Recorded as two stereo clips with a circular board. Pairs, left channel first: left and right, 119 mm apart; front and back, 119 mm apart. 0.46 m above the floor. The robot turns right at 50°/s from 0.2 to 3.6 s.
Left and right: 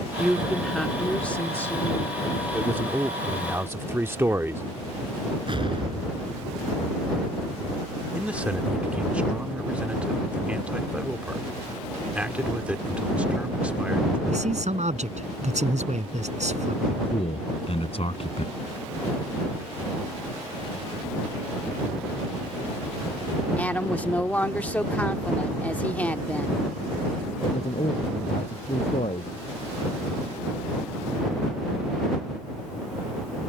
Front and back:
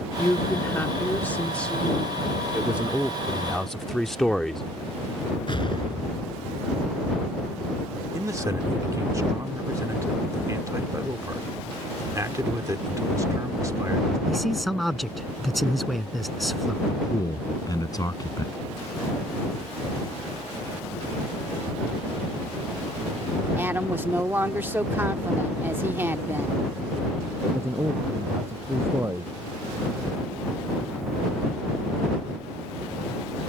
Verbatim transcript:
You've been happier since you... It was an old house of three stories. In the Senate, he became a strong representative of the anti-federal party, acted with it until his term expired. He sees some object that's in his way of business float. Pool and its occupant. Adam was no longer so confident as he had been. It was an old house of three stories.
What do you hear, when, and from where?
0.2 s a woman speaking: 15° right; by 2.4 s 95° left
2.5 s a man speaking: 135° right; by 4.7 s 80° right
5.5 s an explosion: 45° right
8.2 s a man speaking: 160° right
14.3 s a man speaking: 90° right
16.9 s a man speaking: 60° left
23.6 s a woman speaking: 145° left
27.4 s a man speaking: 110° left